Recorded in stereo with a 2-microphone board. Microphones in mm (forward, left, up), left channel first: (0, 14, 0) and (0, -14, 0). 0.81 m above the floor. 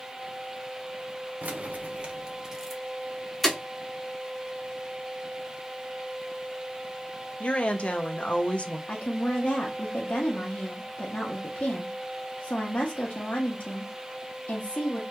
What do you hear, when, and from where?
1.4 s keys jangling: 80° right, 0.7 m; by 3.6 s 5° left (ahead or behind), 1.1 m
7.4 s a woman speaking: 50° left (ahead or behind), 0.5 m
8.9 s a woman speaking: 65° left (ahead or behind), 0.8 m